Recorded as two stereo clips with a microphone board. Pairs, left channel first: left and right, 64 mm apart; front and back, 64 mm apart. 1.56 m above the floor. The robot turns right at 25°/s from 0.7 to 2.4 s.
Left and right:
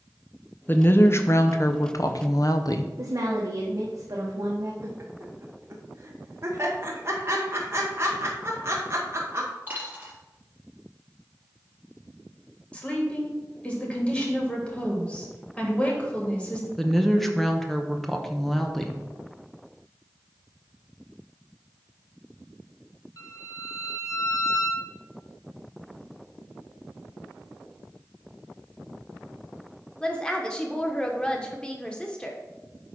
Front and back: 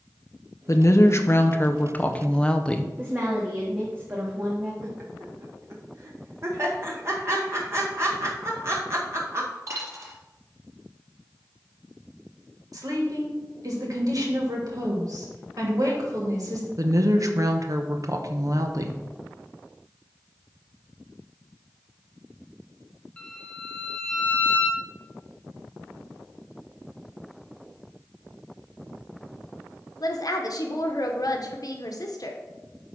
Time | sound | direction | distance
0.7 | a woman speaking | 30° left | 0.8 m
3.0 | a woman speaking | 120° right | 1.4 m
4.8 | laughter | 140° right | 1.2 m
9.7 | a dropped coin | 150° right | 4 m
12.7 | a woman speaking | 160° left | 2.5 m
16.8 | a woman speaking | 175° left | 0.8 m
23.2 | a violin | 70° left | 1.5 m
30.0 | a woman speaking | 15° left | 1.4 m